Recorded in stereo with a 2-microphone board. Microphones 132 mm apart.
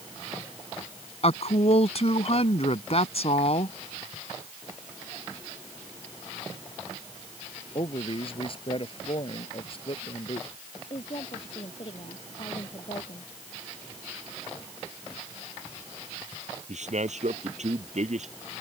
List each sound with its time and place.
1.2 s a woman speaking: 50° left (ahead or behind)
7.8 s a man speaking: 45° left (ahead or behind)
10.9 s a woman speaking: 40° left (ahead or behind)
16.7 s a man speaking: 60° right (ahead or behind)